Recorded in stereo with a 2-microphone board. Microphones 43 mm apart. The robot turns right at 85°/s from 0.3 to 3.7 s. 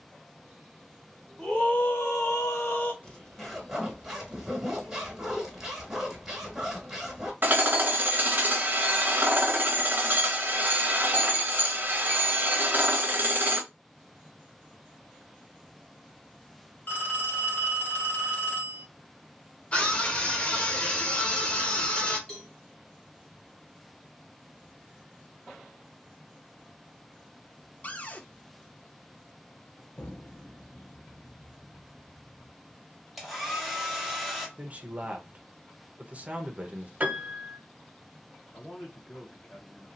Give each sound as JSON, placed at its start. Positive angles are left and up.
{"t": 1.4, "sound": "a scream", "azimuth_deg": 10, "distance_m": 0.6}
{"t": 3.0, "sound": "a zipper", "azimuth_deg": 140, "distance_m": 1.1}
{"t": 7.4, "sound": "hammering", "side_deg": -45, "distance_m": 0.8}
{"t": 16.9, "sound": "a phone ringing", "side_deg": 40, "distance_m": 1.1}
{"t": 19.7, "sound": "a scream", "side_deg": 25, "distance_m": 1.0}
{"t": 22.3, "sound": "a cowbell", "side_deg": 15, "distance_m": 1.5}
{"t": 27.8, "sound": "a cupboard door", "side_deg": 35, "distance_m": 0.5}
{"t": 30.0, "sound": "an explosion", "side_deg": 50, "distance_m": 0.6}
{"t": 33.2, "sound": "a hair dryer", "side_deg": 0, "distance_m": 0.9}
{"t": 34.6, "sound": "a man speaking", "side_deg": -30, "distance_m": 0.8}
{"t": 37.0, "sound": "a piano", "side_deg": -35, "distance_m": 1.1}
{"t": 38.5, "sound": "a man speaking", "side_deg": 25, "distance_m": 0.6}